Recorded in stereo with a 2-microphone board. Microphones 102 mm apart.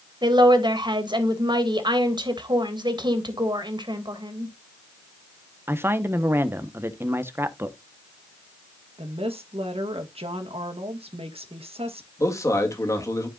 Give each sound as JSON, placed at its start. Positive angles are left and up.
{"t": 0.2, "sound": "a woman speaking", "side_deg": -45, "distance_m": 1.8}
{"t": 5.7, "sound": "a woman speaking", "side_deg": -20, "distance_m": 1.0}
{"t": 9.0, "sound": "a woman speaking", "side_deg": -70, "distance_m": 1.5}
{"t": 12.2, "sound": "a man speaking", "side_deg": 30, "distance_m": 2.0}